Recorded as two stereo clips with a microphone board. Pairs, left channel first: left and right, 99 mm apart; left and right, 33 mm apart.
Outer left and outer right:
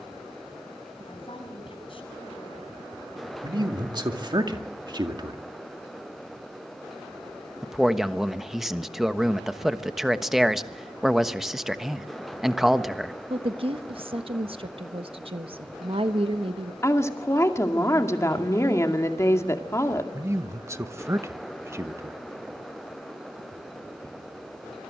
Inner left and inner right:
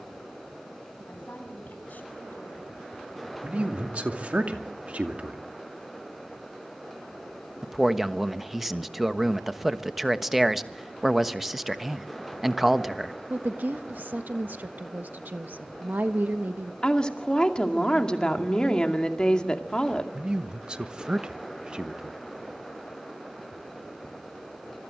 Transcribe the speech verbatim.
Why do you look so furtive? She retorted. The poor young woman hastened to a room at the foot of the turret stairs, where was her sister Anne, and called to her. If the gift of such an instructor goes to Joseph, my reader may be... I was quite alarmed about Miriam in the days that followed. Why do you look so furtive? She retorted.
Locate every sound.
1.1 s a woman speaking: 60° left (ahead or behind), 7.5 m
3.4 s a man speaking: 45° right (ahead or behind), 2.5 m
7.6 s a man speaking: centre (ahead or behind), 1.2 m
13.3 s a woman speaking: 60° right (ahead or behind), 1.4 m
16.8 s a woman speaking: 30° left (ahead or behind), 2 m
20.1 s a man speaking: 25° right (ahead or behind), 1.0 m